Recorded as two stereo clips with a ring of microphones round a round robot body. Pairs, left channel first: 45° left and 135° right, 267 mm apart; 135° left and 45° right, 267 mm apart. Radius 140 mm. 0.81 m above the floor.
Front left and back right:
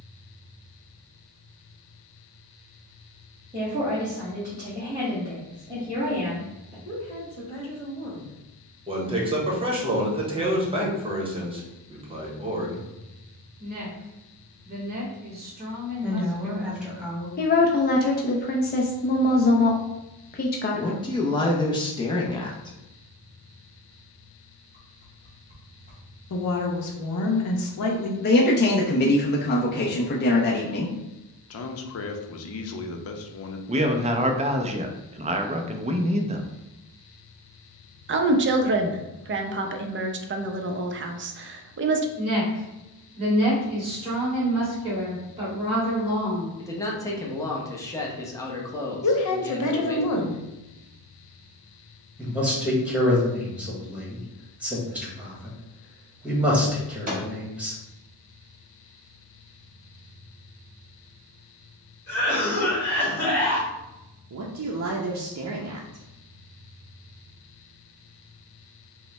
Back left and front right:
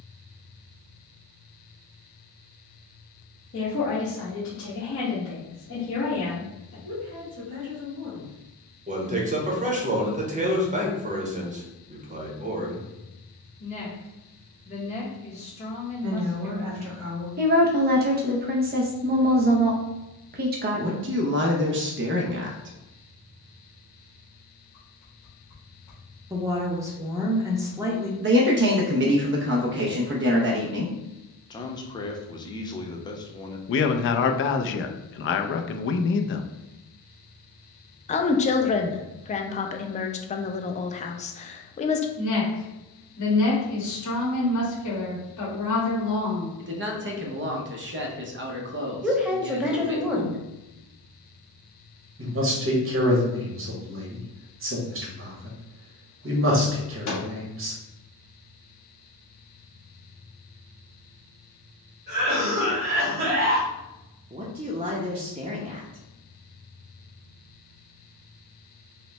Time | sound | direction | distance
3.5 | a woman speaking | 150° left | 1.4 m
6.8 | a woman speaking | 30° right | 1.6 m
8.9 | a man speaking | 80° right | 1.1 m
13.6 | a woman speaking | 170° right | 1.1 m
16.0 | a woman speaking | 50° right | 1.5 m
17.4 | a woman speaking | straight ahead | 0.6 m
20.7 | a man speaking | 20° right | 0.6 m
24.7 | a whoosh | 155° left | 2 m
26.3 | a woman speaking | 35° left | 0.8 m
28.2 | a man speaking | straight ahead | 0.6 m
31.5 | a man speaking | 65° left | 0.7 m
33.7 | a man speaking | 165° left | 0.5 m
38.1 | a woman speaking | 165° right | 0.6 m
42.2 | a woman speaking | 155° left | 2 m
46.6 | a man speaking | 30° right | 0.9 m
49.0 | a woman speaking | 40° left | 1.0 m
52.2 | a man speaking | 50° right | 1.4 m
57.1 | a microwave | 170° left | 1.2 m
62.1 | a cough | 5° left | 1.8 m
64.3 | a man speaking | 110° right | 0.6 m